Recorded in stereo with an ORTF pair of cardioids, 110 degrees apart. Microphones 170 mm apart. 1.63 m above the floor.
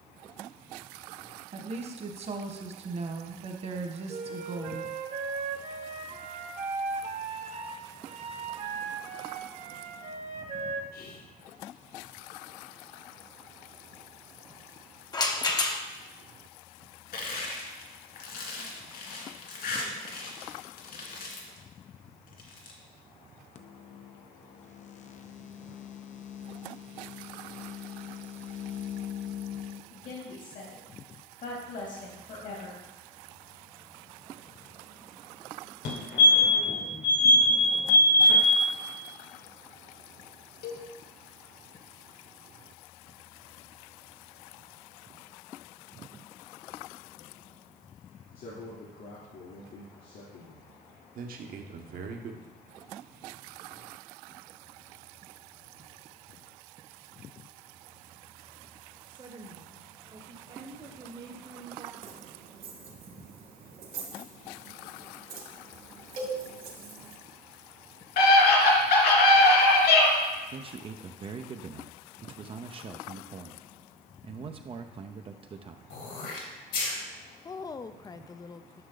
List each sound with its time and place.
1.5 s a woman speaking: 40° right, 1.4 m
4.1 s a flute: 45° right, 1.1 m
10.9 s whispering: 60° left, 1.3 m
15.1 s a rattle: 25° left, 0.9 m
17.1 s crushing: 60° left, 2.5 m
23.6 s a microwave: 45° left, 0.7 m
29.9 s a woman speaking: 65° left, 2.5 m
35.9 s a fire alarm: 65° left, 2 m
40.6 s a cowbell: 60° left, 1.3 m
48.4 s a man speaking: 65° left, 3 m
51.1 s a man speaking: 55° right, 1.2 m
59.1 s a woman speaking: 30° right, 1.1 m
62.0 s keys jangling: 65° right, 1.9 m
66.2 s a cowbell: 60° right, 2 m
68.2 s a scream: 65° left, 3 m
70.5 s a man speaking: 35° right, 0.6 m
75.9 s throat clearing: 70° left, 2.5 m
77.5 s a woman speaking: 20° left, 0.5 m